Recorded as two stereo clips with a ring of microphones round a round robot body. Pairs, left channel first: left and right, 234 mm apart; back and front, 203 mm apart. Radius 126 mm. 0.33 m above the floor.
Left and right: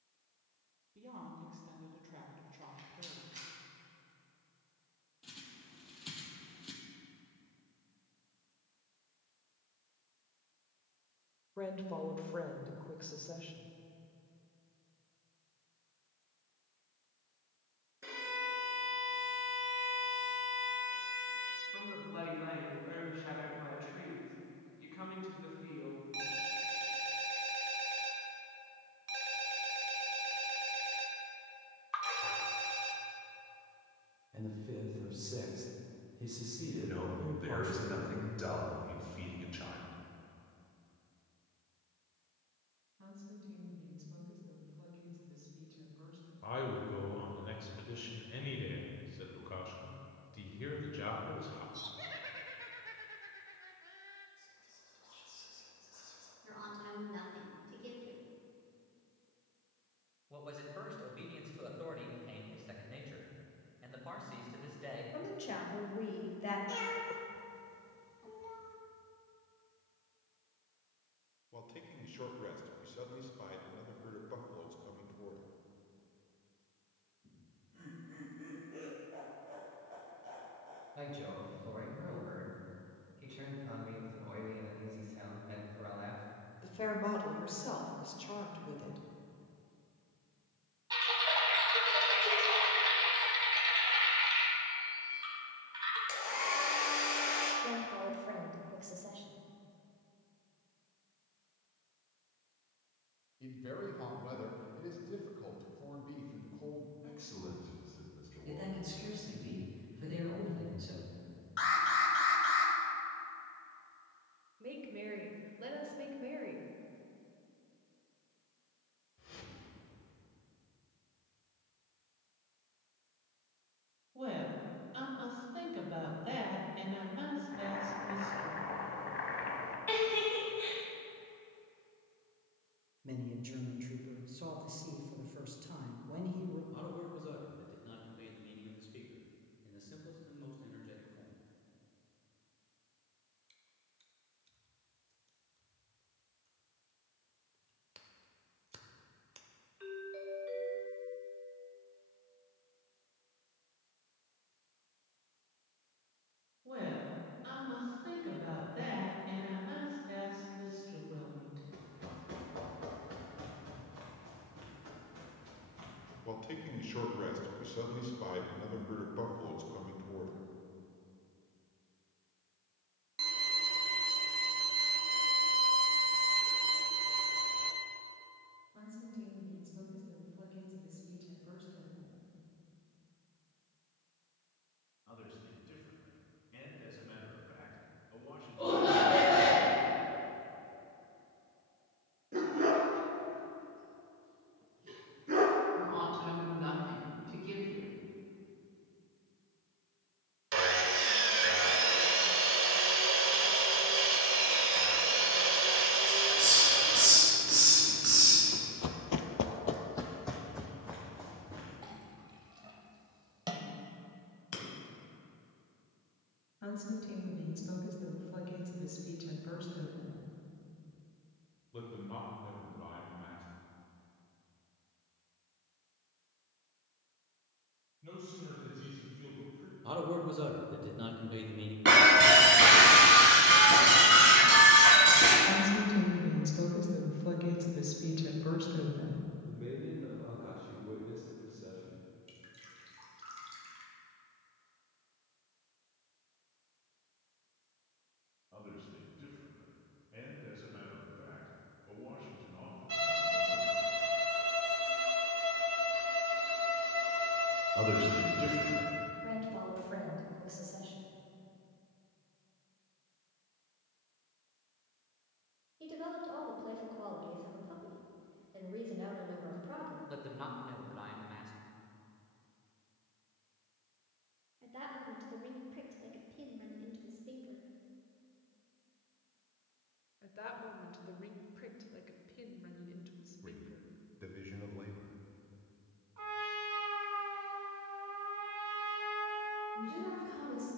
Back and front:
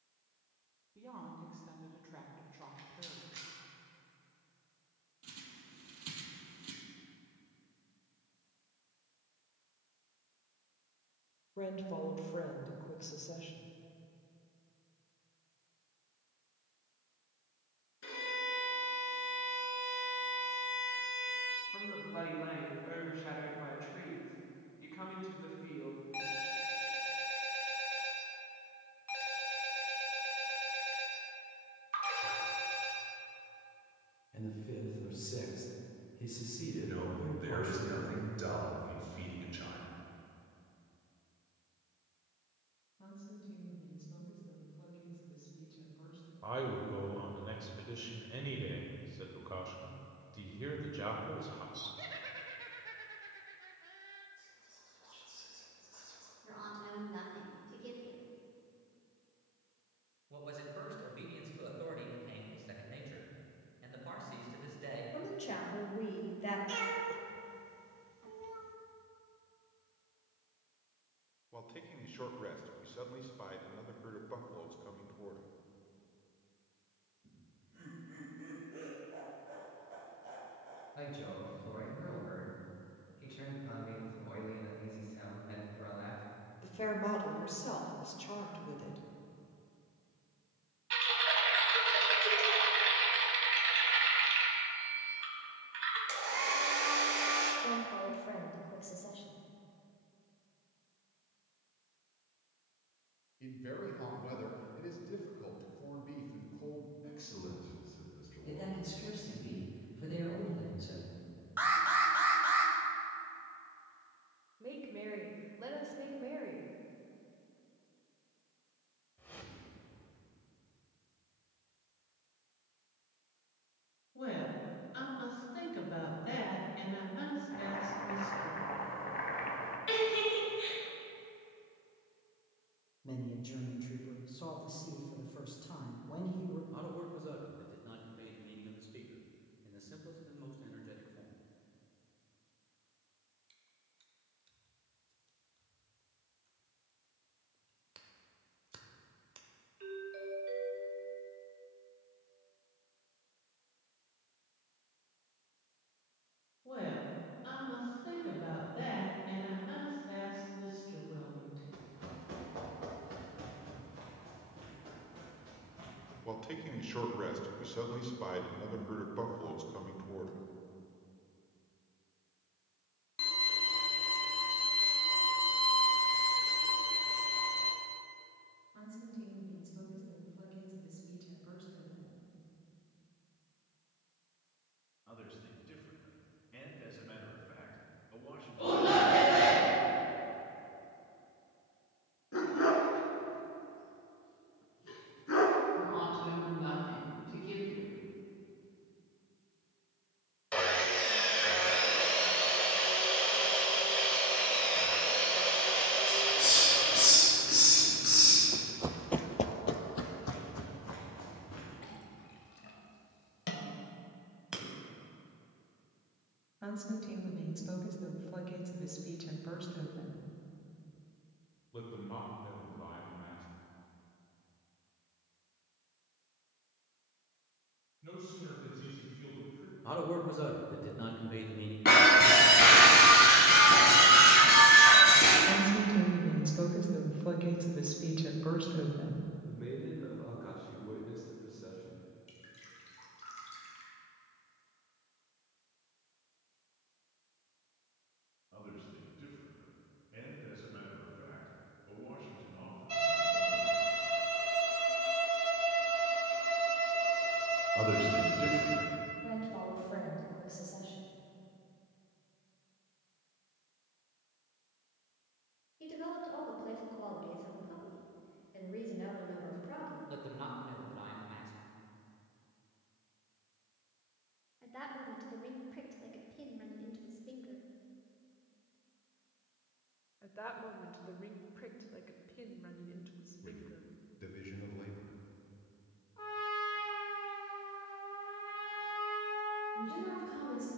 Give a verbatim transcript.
Beyond extended a tract of chalk prairie. Friend followed friend in quick succession. From the bloody lane overshadowed by trees, you come into the field. In the fifth or sixth, he succeeded. No, very there is nothing dull in feeding a child. Constantine began to smoke as though the floodgates of his speech had burst. I would go on an expedition any day, said Lukashka. Do you hear the jackals howl? Your aunt owned nothing to give to it. What was at first obedience to authority became second nature. And the Parsis to this day From the chapel read that While taking a short rest, we suddenly spied another herd of buffaloes coming toward us. I joked with Florian Hurlbird. He turned upon me with an oily and uneasy sound meant for a laugh. The fair model herself was charmed with it. Friend followed friend in quick succession. In very hot weather, it is difficult to corn beef in cold. Excellent, said Mister Yet that can scarcely be, for they are old men, sir. Make merry, let us make merry. Well, I must think about that, and I must ask Mister Many a German trooper saw the sea for the first time when he would. Not a word was uttered that did not convey the meaning of the speaker in the simplest and most energetic form. Well, I must think about that, and I must ask Mister Wilmington. While taking a short rest, we suddenly spied another herd of buffaloes coming toward us. Constantine again spoke as though the floodgates of his speech had burst open. Others think differently, and as a matter of fact, a Washington Your aunt owned nothing to give you. Constantine again spoke as though the floodgates of his speech had burst open. Let them mock at heaven, but I am the master. No sooner had Zizi field of troops. Not a word was uttered that did not convey the meaning. Constantine again spoke as though the floodgates of his speech had burst open. The maiden of Akashi witnessed the procession. Others think differently, and as a matter of fact, a Washington often has no listener. Others think differently. Friend followed friend in quick succession. He developed all the playful qualities of a puppy, and reasoned out a number of problems. Let them not know that I am the master. At that moment the ring pricked like a pin running into his finger. At that moment the ring pricked like a pin running into his finger. Division of labor. We do not call this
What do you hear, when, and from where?
0.9 s a woman speaking: 70° right, 1.2 m
2.6 s a rattle: 35° right, 2 m
5.2 s a bird: straight ahead, 1.7 m
11.6 s a woman speaking: 170° left, 0.9 m
18.0 s a violin: 170° right, 3.5 m
21.7 s a woman speaking: 105° left, 3.5 m
26.1 s a ringtone: 100° right, 1.2 m
31.9 s a splash: 5° right, 1.2 m
34.3 s a man speaking: 155° right, 1.8 m
36.9 s a man speaking: 5° left, 2.5 m
43.0 s a woman speaking: 110° right, 2.5 m
46.4 s a man speaking: 65° left, 1.1 m
51.7 s laughter: 40° right, 0.9 m
54.4 s whispering: 90° left, 3 m
56.4 s a woman speaking: 70° right, 3 m
60.3 s a man speaking: 5° right, 1.8 m
65.1 s a woman speaking: 140° left, 1.5 m
66.7 s a cat meowing: 15° left, 1.1 m
71.5 s a man speaking: 100° left, 1.2 m
77.2 s laughter: 40° right, 1.9 m
81.0 s a man speaking: 145° right, 2.5 m
86.6 s a woman speaking: 145° left, 1.3 m
90.9 s typing on a keyboard: 15° right, 1.4 m
96.1 s a hair dryer: 30° left, 2.0 m
97.6 s a woman speaking: 135° right, 1.1 m
103.4 s a man speaking: 155° left, 1.5 m
107.0 s a man speaking: 170° left, 2.5 m
108.5 s a man speaking: 115° right, 3.5 m
111.6 s an alarm: 80° left, 1.8 m
114.6 s a woman speaking: 65° right, 1.2 m
119.2 s a whoosh: 100° left, 1.2 m
124.2 s a woman speaking: 150° right, 1.8 m
127.5 s boiling: 135° left, 1.3 m
129.9 s a giggle: 170° left, 2.5 m
133.0 s a man speaking: 120° right, 1.1 m
136.7 s a man speaking: 65° left, 1.5 m
143.5 s chewing: 45° right, 0.9 m
149.8 s a doorbell: 10° right, 2.5 m
156.7 s a woman speaking: 115° right, 1.8 m
161.7 s running footsteps: 40° right, 2.5 m; by 166.2 s 80° right, 3.5 m
166.2 s a man speaking: 85° left, 1.3 m
173.2 s a violin: 140° right, 0.8 m
178.7 s a woman speaking: 25° right, 3.5 m
185.1 s a man speaking: 95° left, 3.5 m
188.6 s a shout: 160° left, 3.5 m
192.3 s a dog barking: 150° right, 0.9 m
195.8 s a woman speaking: 110° right, 3.5 m
200.5 s sawing: 95° right, 0.8 m
206.1 s a hiss: 130° right, 2.0 m
208.5 s running footsteps: 60° left, 1.1 m; by 211.7 s 165° right, 2.5 m
211.8 s a clink: 160° right, 0.8 m
214.5 s breaking glass: 85° left, 1.7 m
216.6 s a woman speaking: 85° left, 2 m
221.7 s a man speaking: 135° left, 1.5 m
228.0 s a man speaking: 35° right, 2 m
229.8 s a man speaking: 120° right, 1.1 m
231.8 s breaking glass: 130° right, 1.6 m
235.5 s a woman speaking: 80° left, 1.5 m
239.4 s a man speaking: 90° right, 1.6 m
242.3 s dripping: 140° right, 1.4 m
248.5 s a man speaking: 10° right, 2.5 m
252.9 s a violin: 60° right, 2 m
257.8 s a man speaking: 45° right, 1.3 m
259.2 s a woman speaking: 110° right, 2 m
265.8 s a woman speaking: 155° right, 2.0 m
270.1 s a man speaking: 5° right, 1.7 m
274.6 s a woman speaking: 95° right, 1.0 m
280.2 s a woman speaking: 105° left, 1.0 m
283.4 s a man speaking: 170° right, 1.1 m
286.2 s a trumpet: 105° right, 1.0 m
289.8 s a woman speaking: 80° right, 1.9 m